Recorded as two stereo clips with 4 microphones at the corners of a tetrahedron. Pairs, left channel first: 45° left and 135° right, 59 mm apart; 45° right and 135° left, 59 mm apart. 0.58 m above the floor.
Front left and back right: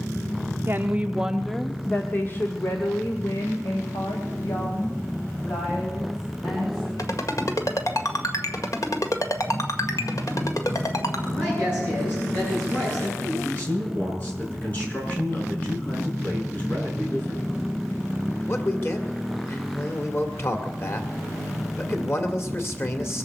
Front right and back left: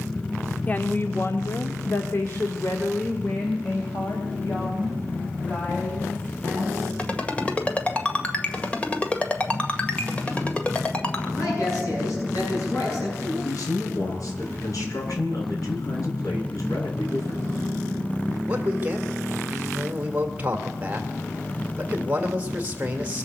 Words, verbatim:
Can we wonder that they should readily win a heart young, guileless, and my guess is that his wife simply recently wants that the construction of the two kinds of plate is radically different. What we get? Well, we won't talk of that. But could one of us restrain a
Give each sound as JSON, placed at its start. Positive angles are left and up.
{"t": 0.7, "sound": "a woman speaking", "azimuth_deg": -100, "distance_m": 1.0}
{"t": 7.0, "sound": "a ringtone", "azimuth_deg": 25, "distance_m": 1.8}
{"t": 11.3, "sound": "a woman speaking", "azimuth_deg": -5, "distance_m": 7.5}
{"t": 13.2, "sound": "a man speaking", "azimuth_deg": -15, "distance_m": 7.0}
{"t": 18.5, "sound": "a man speaking", "azimuth_deg": 80, "distance_m": 2.0}